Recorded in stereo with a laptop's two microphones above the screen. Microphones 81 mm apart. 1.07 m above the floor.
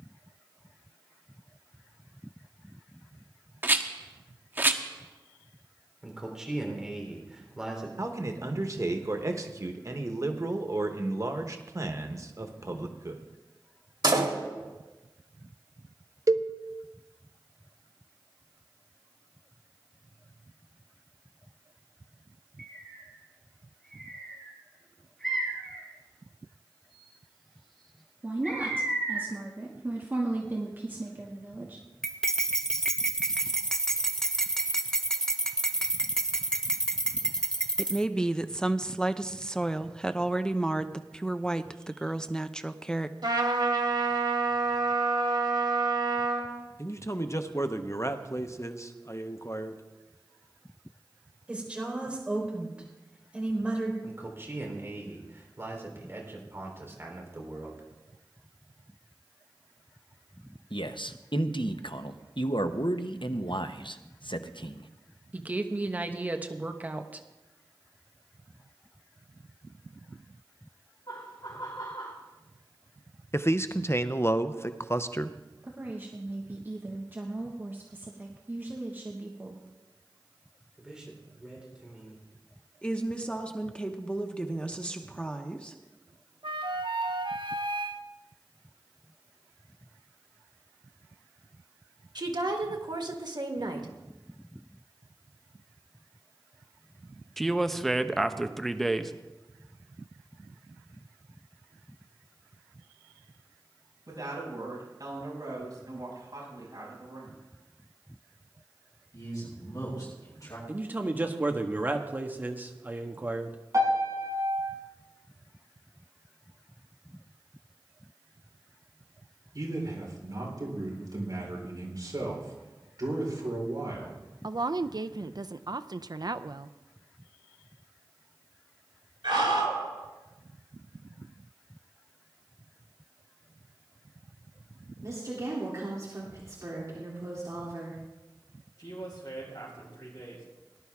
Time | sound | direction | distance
3.6 | a rattle | 25° right (ahead or behind) | 1.2 m
6.0 | a man speaking | 5° right (ahead or behind) | 3.5 m
8.0 | a man speaking | 40° right (ahead or behind) | 1.0 m
14.0 | a door slam | 60° right (ahead or behind) | 1.5 m
16.3 | a cowbell | 40° right (ahead or behind) | 0.6 m
22.6 | a bird | 5° left (ahead or behind) | 6 m
28.2 | a woman speaking | 25° right (ahead or behind) | 2.0 m
32.0 | cutlery clinking | 5° left (ahead or behind) | 1.1 m
37.8 | a woman speaking | 10° left (ahead or behind) | 0.7 m
43.2 | a trumpet | 70° right (ahead or behind) | 1.7 m
46.8 | a man speaking | 35° left (ahead or behind) | 0.7 m
51.5 | a woman speaking | 15° right (ahead or behind) | 4 m
54.0 | a man speaking | 30° right (ahead or behind) | 3.5 m
60.7 | a man speaking | 80° left | 0.8 m
65.3 | a woman speaking | 20° right (ahead or behind) | 1.2 m
71.1 | laughter | 60° left (ahead or behind) | 2.5 m
73.3 | a man speaking | 30° left (ahead or behind) | 0.5 m
75.6 | a woman speaking | 25° right (ahead or behind) | 1.4 m
80.8 | a man speaking | 10° right (ahead or behind) | 4.5 m
82.8 | a woman speaking | 15° left (ahead or behind) | 0.7 m
86.4 | a flute | 85° right | 0.8 m
92.2 | a woman speaking | 65° right (ahead or behind) | 1.5 m
97.4 | a woman speaking | 5° left (ahead or behind) | 0.8 m
104.1 | a woman speaking | 50° right (ahead or behind) | 6.5 m
109.1 | a man speaking | 40° left (ahead or behind) | 6 m
110.7 | a man speaking | 20° right (ahead or behind) | 1.5 m
113.7 | a piano | 40° right (ahead or behind) | 6.5 m
119.5 | a man speaking | 50° right (ahead or behind) | 4 m
124.4 | a woman speaking | 55° right (ahead or behind) | 0.5 m
129.2 | a scream | 80° right | 5.5 m
135.0 | a woman speaking | 40° right (ahead or behind) | 3 m
138.8 | a woman speaking | 50° left (ahead or behind) | 4.5 m